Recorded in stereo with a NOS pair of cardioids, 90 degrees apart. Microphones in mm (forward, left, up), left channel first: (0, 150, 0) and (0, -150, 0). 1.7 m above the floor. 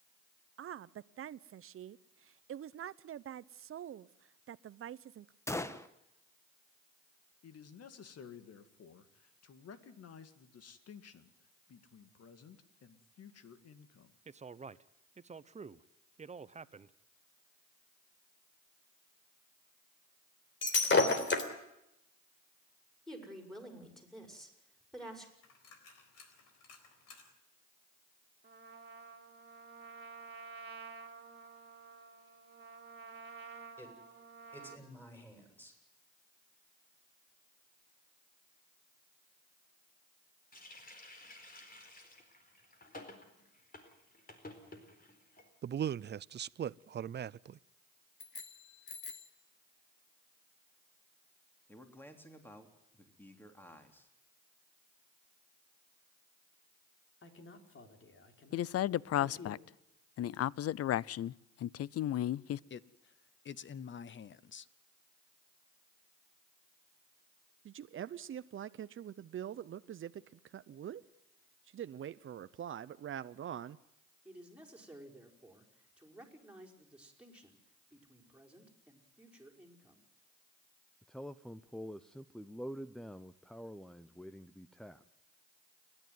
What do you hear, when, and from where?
0.6 s a woman speaking: 50° right, 0.8 m
5.5 s a gunshot: 10° left, 1.3 m
7.4 s a man speaking: 60° left, 2 m
14.2 s a man speaking: 25° right, 0.8 m
20.6 s breaking glass: 40° left, 3.5 m
23.1 s a woman speaking: straight ahead, 6 m
25.4 s a dropped coin: 70° left, 4 m
28.4 s a trumpet: 40° right, 2.5 m
33.8 s a man speaking: 5° left, 8 m
40.5 s a running tap: 30° left, 4 m
45.6 s a man speaking: 40° right, 0.5 m
48.2 s a bicycle bell: 40° left, 2.5 m
51.7 s a man speaking: 5° left, 3.5 m
57.2 s a man speaking: 45° left, 3.5 m
58.5 s a man speaking: 55° left, 0.6 m
62.7 s a man speaking: 40° left, 0.9 m
67.7 s a man speaking: 45° right, 0.7 m
74.2 s a man speaking: 5° right, 4.5 m
81.0 s a man speaking: straight ahead, 0.7 m